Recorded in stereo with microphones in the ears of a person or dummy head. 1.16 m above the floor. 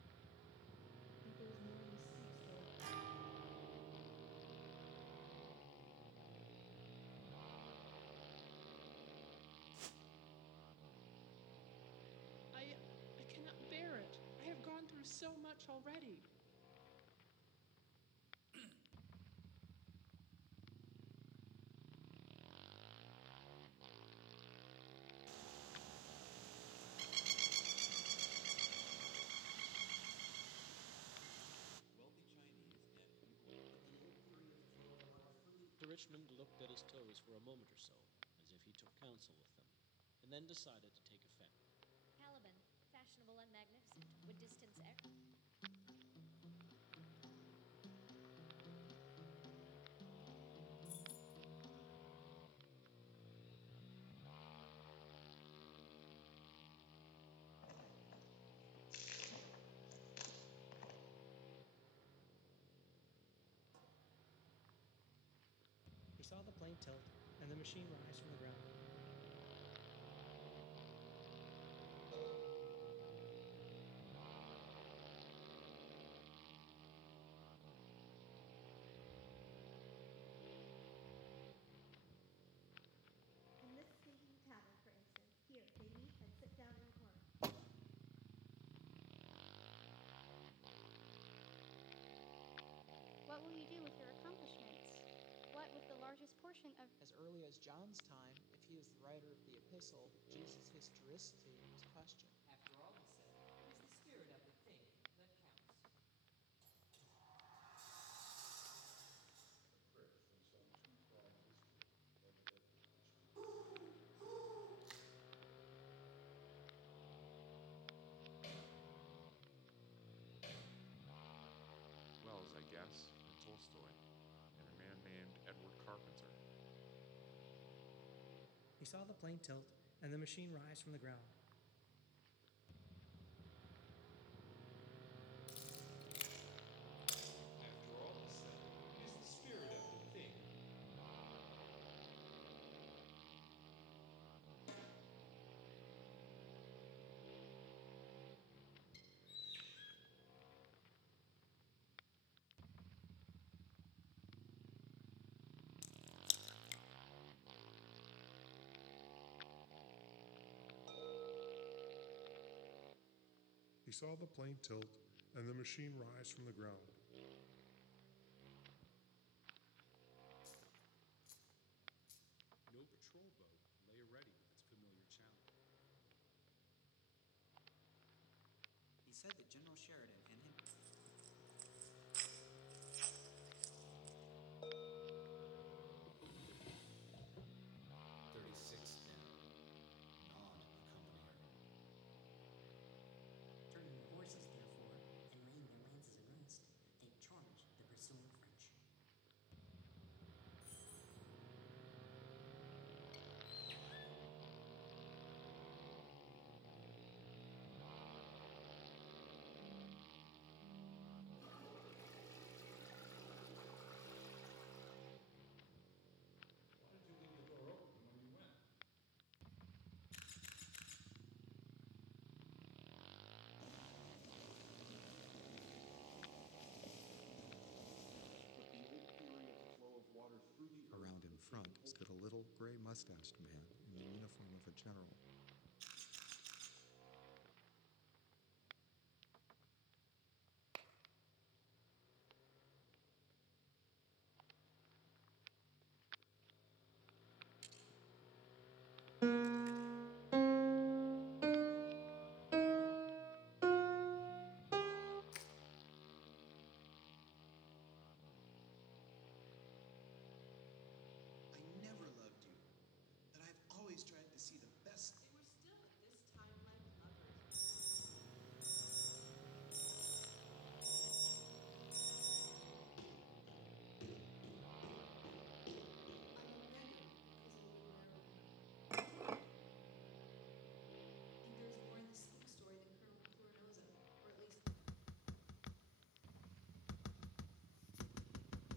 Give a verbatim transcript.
I, I cannot bear it. I have gone through so much already. Richmond looked at his toes for a moment or so, as if he took counsel with them, and then decided to take effect. Caliban, fashionable and magnificent, would distance air. He saw the plane tilt and the machine rise from the ground. In this stinking tavern, for instance, here they meet and sit down in a corner. What will you do with your accomplishments? What with the largest portion of... As early as John's time, if he is the writer of the epistle, Jesus' historicity was questioned. After all is said, it is the spirit of the thing that counts. Wells, I guess, and Tolstoy. A man named Edward Carpenter. He saw the plane tilt and the machine rise from the ground. After all is said, it is the spirit of the thing. He saw the plane tilt and the machine rise from the ground. No patrol boat lay ready with its familiar challenge. He said that General Sheridan and him... thirty-six men, non-accompanier. Turning their horses, therefore, and laying their lances against, they charged the pursuing French. Around in front stood a little gray-mustached man in the uniform of a general. Tried to see the best. They were still at this time like lovers. I think there's more in this sleep story than Colonel McClure knows of, or at least.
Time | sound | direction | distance
1.2 | a woman speaking | 40° left (ahead or behind) | 1.4 m
2.8 | a guitar | 35° right (ahead or behind) | 1.4 m
9.7 | a whoosh | 65° right (ahead or behind) | 0.7 m
12.5 | a woman speaking | 40° right (ahead or behind) | 1.0 m
18.5 | throat clearing | 45° right (ahead or behind) | 0.8 m
25.3 | a bird | 75° right (ahead or behind) | 0.8 m
31.9 | a man speaking | 35° left (ahead or behind) | 1.9 m
33.7 | a man speaking | 75° left (ahead or behind) | 5 m
35.8 | a man speaking | 30° right (ahead or behind) | 0.7 m
42.2 | a woman speaking | 45° right (ahead or behind) | 1.3 m
44.0 | a guitar | 25° left (ahead or behind) | 0.7 m
50.9 | keys jangling | 75° left (ahead or behind) | 1.2 m
57.6 | a splash | 50° left (ahead or behind) | 1.9 m
63.7 | a cupboard door | 65° right (ahead or behind) | 3.5 m
66.2 | a man speaking | 35° left (ahead or behind) | 0.8 m
72.1 | a bell | 35° right (ahead or behind) | 8.5 m
78.9 | footsteps | centre (ahead or behind) | 1.3 m
83.6 | a woman speaking | 15° left (ahead or behind) | 2.0 m
87.4 | a door slam | 15° right (ahead or behind) | 0.6 m
93.3 | a woman speaking | 5° left (ahead or behind) | 0.6 m
97.0 | a woman speaking | 20° right (ahead or behind) | 0.7 m
102.5 | a man speaking | 35° right (ahead or behind) | 4.5 m
106.6 | a sliding door | 30° right (ahead or behind) | 7 m
109.7 | a man speaking | 50° right (ahead or behind) | 4.5 m
113.3 | a bird | 35° right (ahead or behind) | 10 m
114.8 | crushing | 5° right (ahead or behind) | 2 m
118.4 | hammering | 40° left (ahead or behind) | 5 m
122.2 | a man speaking | 5° right (ahead or behind) | 0.7 m
128.8 | a man speaking | 45° left (ahead or behind) | 0.7 m
135.5 | a camera shutter | 30° left (ahead or behind) | 1.2 m
137.6 | a man speaking | 40° left (ahead or behind) | 4 m
139.5 | an alarm | 80° left | 8 m
144.7 | a snare drum | 65° left (ahead or behind) | 5 m
148.9 | a bird | 50° left (ahead or behind) | 3 m
155.8 | a crack | 65° left (ahead or behind) | 0.5 m
160.9 | a bell | 75° right (ahead or behind) | 6.5 m
163.9 | a man speaking | 50° left (ahead or behind) | 0.7 m
170.4 | a dropped coin | 40° left (ahead or behind) | 1.6 m
172.7 | a man speaking | 55° left (ahead or behind) | 1.1 m
179.1 | a man speaking | 70° left (ahead or behind) | 1.4 m
180.7 | tearing paper | 35° right (ahead or behind) | 1.1 m
184.6 | a bell | 20° left (ahead or behind) | 2.5 m
186.1 | a drawer | 30° left (ahead or behind) | 1.0 m
188.3 | a man speaking | 55° right (ahead or behind) | 4 m
193.7 | a man speaking | 70° left (ahead or behind) | 2.5 m
200.6 | keys jangling | 55° left (ahead or behind) | 7.5 m
203.1 | a bird | 45° left (ahead or behind) | 1.0 m
209.6 | a phone buzzing | 75° right (ahead or behind) | 2.5 m
211.4 | a toilet flushing | 15° left (ahead or behind) | 1.3 m
216.8 | a man speaking | 50° left (ahead or behind) | 5.5 m
220.1 | a camera shutter | 40° left (ahead or behind) | 1.9 m
223.6 | boiling | 35° left (ahead or behind) | 3 m
228.6 | a man speaking | 35° right (ahead or behind) | 2.5 m
230.9 | a man speaking | 65° left (ahead or behind) | 0.6 m
235.8 | a camera shutter | 70° right (ahead or behind) | 4 m
240.8 | a clap | 30° right (ahead or behind) | 0.7 m
247.6 | a crack | 15° right (ahead or behind) | 5 m
249.2 | a piano | 15° right (ahead or behind) | 0.6 m
255.3 | crushing | 45° left (ahead or behind) | 1.0 m
261.5 | a man speaking | 60° right (ahead or behind) | 2.5 m
265.2 | a woman speaking | 85° left | 4 m
267.5 | an alarm | 10° left (ahead or behind) | 7 m
273.0 | running footsteps | 80° left | 7 m
276.4 | a woman speaking | 55° left (ahead or behind) | 5 m
278.9 | dishes clattering | 10° right (ahead or behind) | 0.6 m
281.4 | a woman speaking | 60° left (ahead or behind) | 3.5 m
284.7 | tapping | 70° left (ahead or behind) | 0.7 m